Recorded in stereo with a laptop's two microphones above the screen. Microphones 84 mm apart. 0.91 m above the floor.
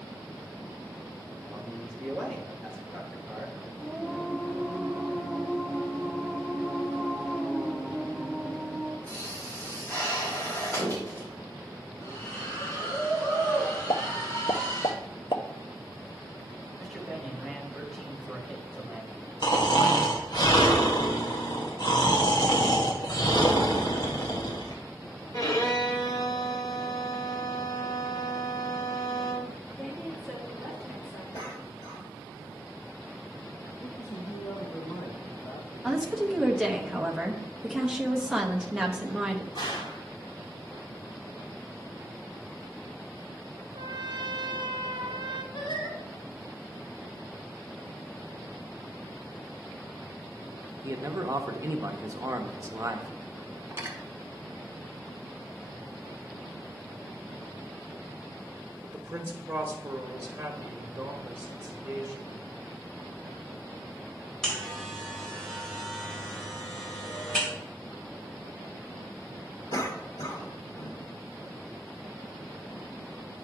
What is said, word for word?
Well, he needs to be away. That's the productive part. Mister Benyon ran thirteen for a hit to land. On this particular day, however, the cashier was silent and absent-minded. He had never offered anybody his arm in his life. The Prince Prospero was happy and dauntless and sagacious.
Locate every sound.
1.4 s a man speaking: centre (ahead or behind), 1.6 m
3.8 s singing: 5° right (ahead or behind), 1.0 m
9.1 s a pop: 25° left (ahead or behind), 4 m
12.0 s a splash: 40° left (ahead or behind), 4.5 m
13.9 s a pop: 75° left (ahead or behind), 0.5 m
16.8 s a man speaking: 5° right (ahead or behind), 4.5 m
19.4 s snoring: 55° left (ahead or behind), 1.1 m
25.3 s a violin: 50° left (ahead or behind), 1.0 m
29.8 s a woman speaking: 5° left (ahead or behind), 2.5 m
31.3 s a cough: 45° left (ahead or behind), 3 m
33.8 s a man speaking: 45° left (ahead or behind), 1.2 m
35.8 s a woman speaking: 10° right (ahead or behind), 0.9 m
39.5 s a gunshot: 70° left (ahead or behind), 2.5 m
43.8 s a trumpet: 65° right (ahead or behind), 0.6 m
45.5 s singing: 70° left (ahead or behind), 1.9 m
50.8 s a man speaking: 35° right (ahead or behind), 0.9 m
53.7 s cutlery clinking: 35° right (ahead or behind), 1.0 m
58.8 s a man speaking: 20° right (ahead or behind), 1.3 m
64.4 s a buzzer: 5° left (ahead or behind), 1.8 m
69.7 s a cough: 60° left (ahead or behind), 1.6 m